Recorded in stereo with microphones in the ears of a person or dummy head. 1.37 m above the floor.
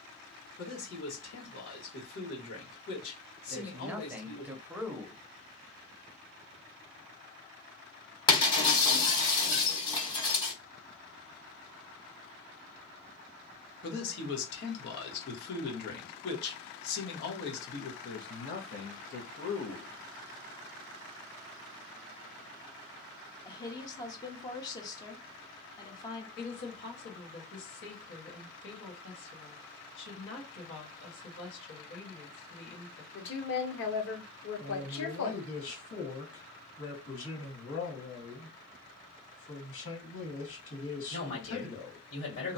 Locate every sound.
0.6 s a man speaking: 75° left (ahead or behind), 1.5 m
3.5 s a man speaking: 15° right (ahead or behind), 0.5 m
8.3 s breaking glass: 20° left (ahead or behind), 1.5 m
13.8 s a man speaking: 60° left (ahead or behind), 1.2 m
18.0 s a man speaking: 65° left (ahead or behind), 0.8 m
23.4 s a woman speaking: 15° left (ahead or behind), 0.8 m
26.4 s a woman speaking: 65° left (ahead or behind), 1.6 m
33.1 s a woman speaking: 60° left (ahead or behind), 0.9 m
34.6 s a man speaking: 75° left (ahead or behind), 2 m
41.1 s a man speaking: 75° left (ahead or behind), 1.9 m